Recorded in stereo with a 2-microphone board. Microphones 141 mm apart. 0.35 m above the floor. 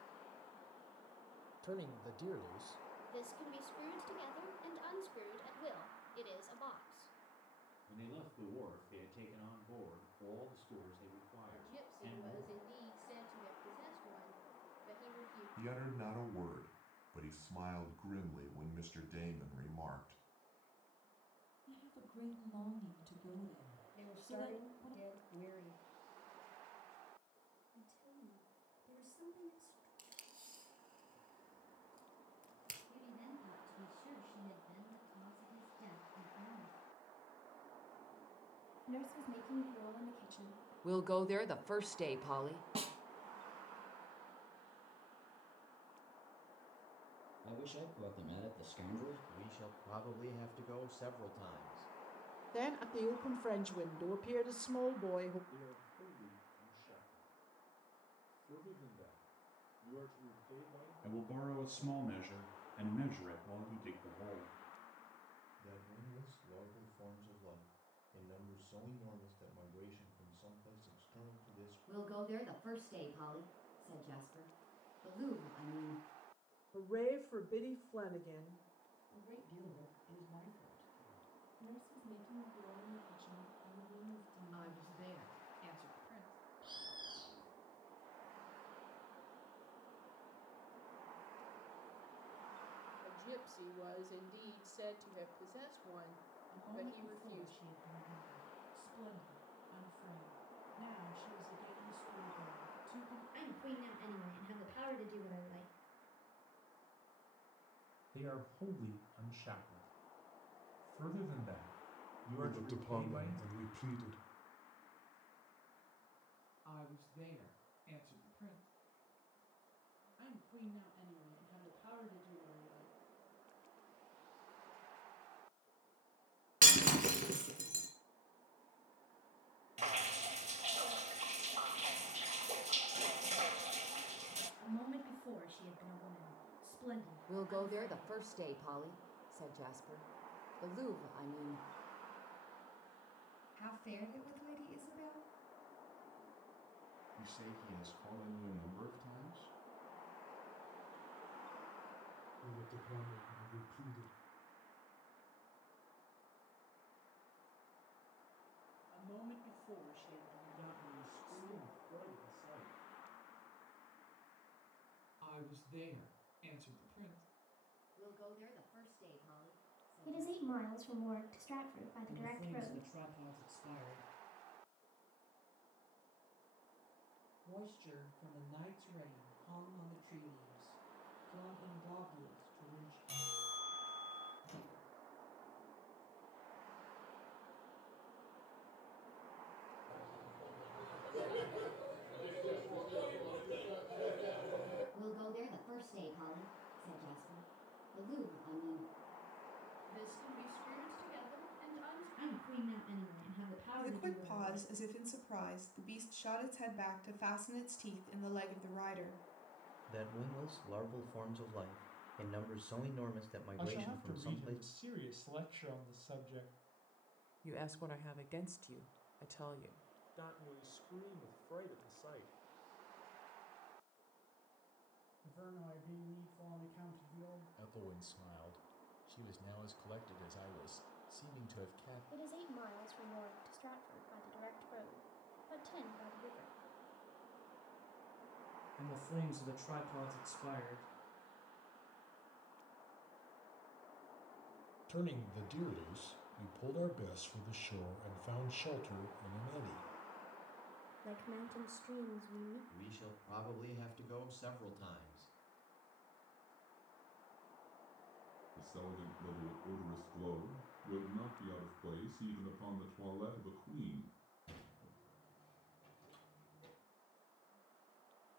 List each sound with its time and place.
1.6 s a man speaking: 30° right (ahead or behind), 0.9 m
3.1 s a woman speaking: 40° left (ahead or behind), 1.5 m
7.9 s a man speaking: 20° right (ahead or behind), 7.5 m
11.5 s a woman speaking: 5° right (ahead or behind), 5.5 m
15.6 s a man speaking: 20° right (ahead or behind), 2.5 m
21.7 s a woman speaking: 45° left (ahead or behind), 3.5 m
23.9 s a woman speaking: 55° left (ahead or behind), 2.5 m
27.7 s a woman speaking: 75° right (ahead or behind), 5 m
30.0 s tape being pulled: 70° right (ahead or behind), 2.0 m
32.9 s a woman speaking: 70° right (ahead or behind), 4 m
38.9 s a woman speaking: 70° left (ahead or behind), 2 m
40.8 s a woman speaking: centre (ahead or behind), 0.9 m
42.8 s a snare drum: 45° right (ahead or behind), 1.2 m
47.4 s a man speaking: 55° right (ahead or behind), 4 m
49.3 s a man speaking: 25° left (ahead or behind), 1.5 m
52.5 s a woman speaking: 5° left (ahead or behind), 1.1 m
55.5 s a man speaking: 30° right (ahead or behind), 8 m
61.0 s a man speaking: 15° left (ahead or behind), 5.5 m
65.6 s a man speaking: 25° right (ahead or behind), 8 m
71.9 s a woman speaking: 10° right (ahead or behind), 4.5 m
76.7 s a woman speaking: 20° left (ahead or behind), 1.5 m
79.1 s a man speaking: 60° left (ahead or behind), 3.5 m
81.6 s a woman speaking: 35° right (ahead or behind), 3.5 m
84.5 s a woman speaking: 10° left (ahead or behind), 5 m
86.6 s a bird: 35° right (ahead or behind), 3 m
93.0 s a woman speaking: 25° right (ahead or behind), 1.5 m
96.5 s a woman speaking: 35° right (ahead or behind), 2.5 m
103.3 s a woman speaking: 65° right (ahead or behind), 5.5 m
108.1 s a man speaking: 30° right (ahead or behind), 2 m
112.4 s a man speaking: centre (ahead or behind), 1.3 m
116.7 s a woman speaking: 15° left (ahead or behind), 3.5 m
120.2 s a woman speaking: 30° right (ahead or behind), 7.5 m
126.6 s breaking glass: 70° right (ahead or behind), 2 m
129.8 s dripping: 55° right (ahead or behind), 0.8 m
134.6 s a woman speaking: 10° right (ahead or behind), 5 m
137.3 s a woman speaking: 25° right (ahead or behind), 1.0 m
143.6 s a woman speaking: 65° left (ahead or behind), 3.5 m
147.2 s a man speaking: 30° right (ahead or behind), 2.5 m
152.4 s a man speaking: 35° left (ahead or behind), 7 m
158.9 s a woman speaking: 25° left (ahead or behind), 6.5 m
160.6 s a man speaking: 65° right (ahead or behind), 3 m
165.2 s a woman speaking: 60° right (ahead or behind), 3.5 m
168.0 s a woman speaking: 15° left (ahead or behind), 5.5 m
170.1 s a woman speaking: 20° left (ahead or behind), 3 m
172.1 s a man speaking: 65° right (ahead or behind), 5 m
177.4 s a woman speaking: 30° right (ahead or behind), 8 m
183.1 s a bell: 50° right (ahead or behind), 1.3 m
184.4 s a microwave: 50° left (ahead or behind), 0.9 m
189.9 s laughter: 35° right (ahead or behind), 7.5 m
194.9 s a woman speaking: 30° right (ahead or behind), 4.5 m
199.9 s a woman speaking: 15° right (ahead or behind), 7.5 m
202.2 s a woman speaking: 60° right (ahead or behind), 4.5 m
203.8 s a woman speaking: 65° left (ahead or behind), 2 m
209.9 s a man speaking: 10° right (ahead or behind), 1.6 m
213.6 s a woman speaking: 40° right (ahead or behind), 2 m
217.4 s a woman speaking: 15° left (ahead or behind), 0.9 m
220.2 s a man speaking: 30° left (ahead or behind), 1.5 m
225.2 s a man speaking: 20° left (ahead or behind), 2 m
227.6 s a man speaking: 35° left (ahead or behind), 1.4 m
232.1 s a woman speaking: 30° left (ahead or behind), 1.8 m
238.8 s a man speaking: 20° left (ahead or behind), 5 m
244.9 s a man speaking: 55° left (ahead or behind), 1.8 m
251.0 s a woman speaking: 20° right (ahead or behind), 1.1 m
252.7 s a man speaking: 45° left (ahead or behind), 3 m
258.6 s a man speaking: 30° right (ahead or behind), 3.5 m
264.5 s a sliding door: 40° left (ahead or behind), 6 m